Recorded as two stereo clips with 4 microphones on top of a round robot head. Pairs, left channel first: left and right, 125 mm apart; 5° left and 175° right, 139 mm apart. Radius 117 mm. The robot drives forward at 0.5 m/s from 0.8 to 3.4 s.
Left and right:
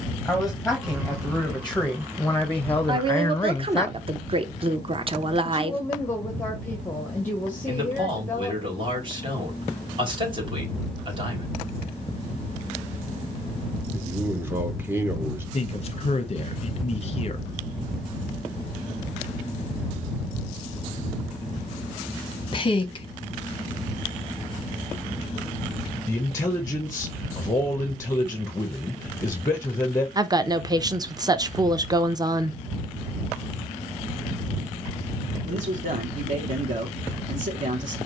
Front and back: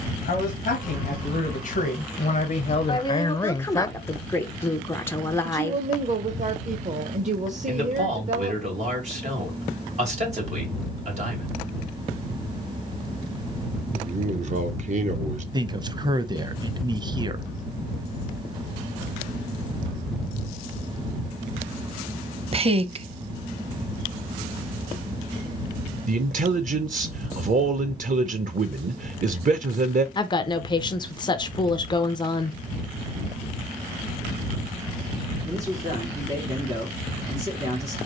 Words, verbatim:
I was packing at the root of a tree when I beheld an iron ring. Come out of the great blue grotto alive. You will mingle with our people, and you will see. In the palm glittered a large stone, ostensibly a diamond. Ooh, volcanoes. Think of her there and me here. Pig. The intelligence of all intelligent women is better than their... I've got no patience with such foolish goings-on. When this was done, he bade them go and sit down to supper.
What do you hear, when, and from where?
0.2 s a man speaking: 5° left, 1.5 m; by 3.9 s 45° left, 0.5 m
2.9 s a woman speaking: 45° right, 0.9 m; by 5.8 s 65° right, 0.7 m
5.5 s a woman speaking: 165° left, 0.7 m
7.7 s a man speaking: 140° right, 2 m
13.9 s a man speaking: 160° right, 0.8 m
15.5 s a man speaking: 125° left, 0.6 m
22.5 s a woman speaking: 140° left, 0.7 m
26.1 s a man speaking: 160° left, 0.5 m
30.1 s a woman speaking: 40° right, 0.6 m
35.4 s a man speaking: 105° right, 1.1 m